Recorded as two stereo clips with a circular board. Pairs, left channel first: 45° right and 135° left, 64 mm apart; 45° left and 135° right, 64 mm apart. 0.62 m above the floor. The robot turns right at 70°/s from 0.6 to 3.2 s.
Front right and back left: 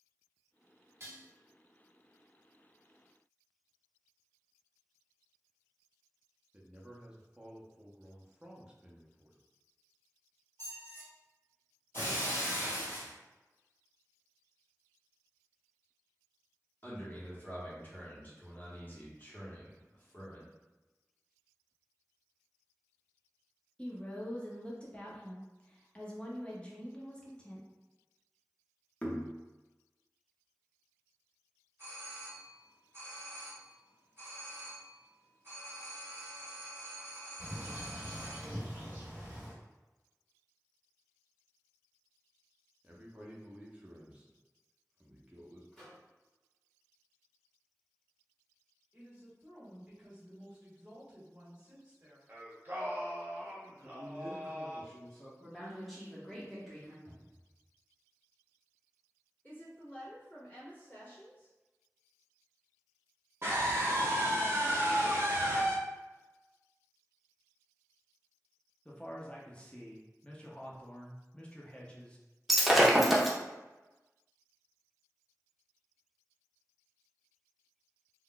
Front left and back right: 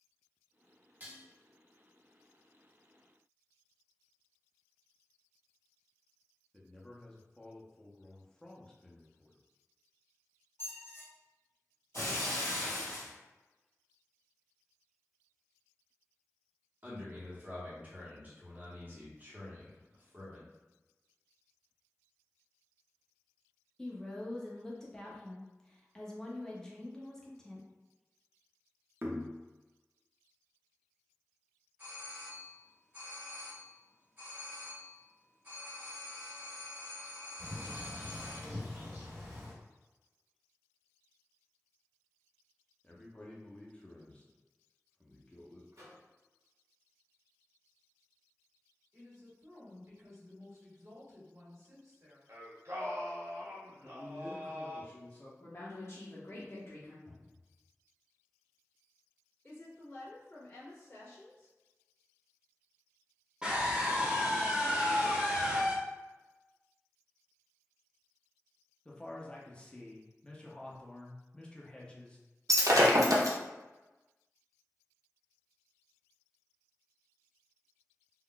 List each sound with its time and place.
1.0 s dishes clattering: 175° left, 0.8 m; by 1.3 s 170° right, 0.8 m
6.5 s a man speaking: 95° left, 0.5 m
10.6 s a squeak: straight ahead, 0.9 m
11.9 s breaking glass: 5° left, 1.8 m
16.8 s a man speaking: 90° right, 1.0 m
23.8 s a woman speaking: 15° right, 0.5 m
29.0 s knocking: 100° right, 0.6 m
31.8 s a doorbell: straight behind, 1.7 m
37.4 s a bird: 165° right, 1.8 m
42.8 s a man speaking: 85° left, 0.6 m
45.7 s a microwave: 125° right, 1.3 m
48.9 s a woman speaking: 160° right, 1.6 m
52.3 s singing: 165° right, 0.7 m
53.8 s a man speaking: 5° left, 0.7 m
55.4 s a woman speaking: 45° left, 0.8 m
57.0 s a cupboard door: 30° right, 1.0 m
59.4 s a woman speaking: straight ahead, 1.7 m
63.4 s a scream: 160° left, 1.0 m
68.8 s a man speaking: straight ahead, 0.5 m
72.5 s breaking glass: 140° right, 0.5 m